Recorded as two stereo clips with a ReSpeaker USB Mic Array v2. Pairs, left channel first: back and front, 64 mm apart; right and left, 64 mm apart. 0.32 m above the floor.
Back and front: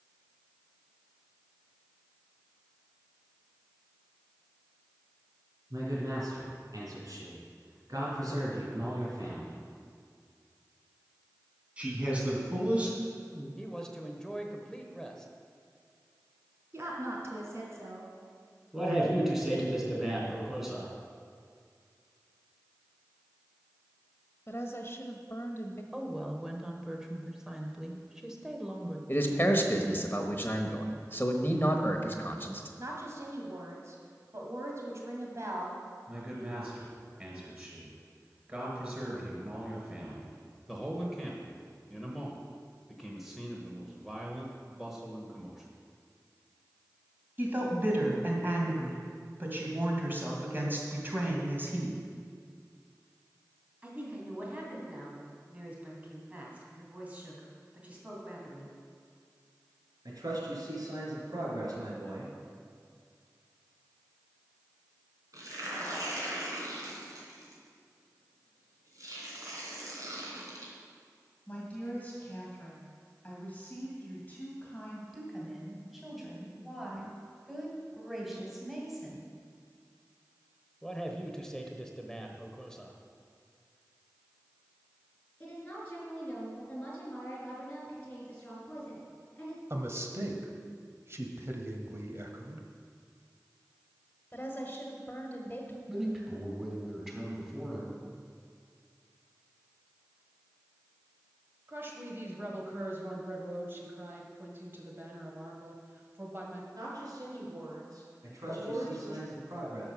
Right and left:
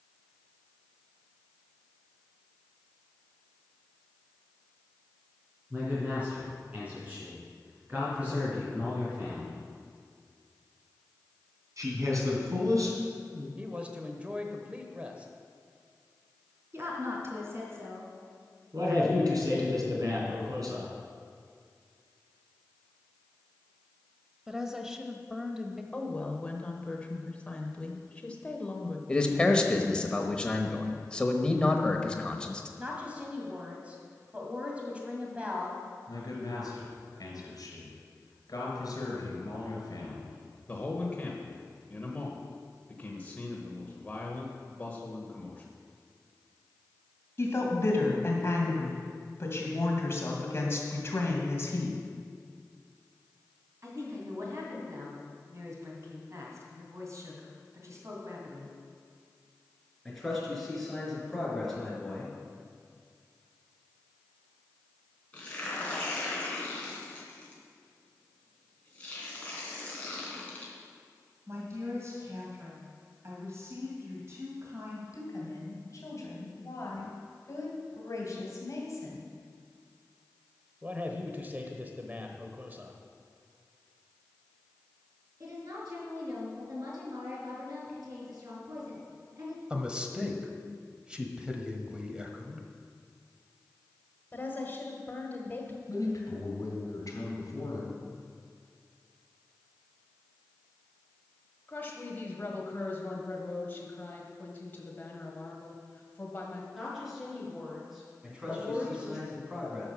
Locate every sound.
5.7 s a man speaking: 20° left, 3.5 m
11.8 s a man speaking: 65° left, 3.5 m
13.6 s a man speaking: 115° left, 1.1 m
16.7 s a woman speaking: 40° left, 2.5 m
18.7 s a man speaking: 85° left, 3 m
24.5 s a woman speaking: 165° left, 1.1 m
25.9 s a woman speaking: 65° right, 1.1 m
29.1 s a man speaking: 160° right, 1.0 m
32.8 s a woman speaking: 25° left, 2 m
36.1 s a man speaking: 70° right, 4 m
40.7 s a man speaking: 80° right, 1.2 m
47.4 s a woman speaking: 50° right, 2.5 m
53.8 s a woman speaking: 60° left, 3 m
60.0 s a man speaking: 5° right, 3.5 m
65.3 s tearing paper: 25° right, 3 m
71.5 s a woman speaking: 120° left, 2 m
75.1 s a woman speaking: 85° right, 2.5 m
80.8 s a man speaking: 105° left, 1.0 m
85.4 s a woman speaking: 110° left, 4 m
89.7 s a man speaking: 20° left, 1.3 m
94.3 s a woman speaking: 135° right, 1.6 m
95.9 s a man speaking: 80° right, 3 m
101.7 s a woman speaking: 40° right, 1.5 m
106.7 s a woman speaking: straight ahead, 4 m
108.2 s a man speaking: 15° left, 3.5 m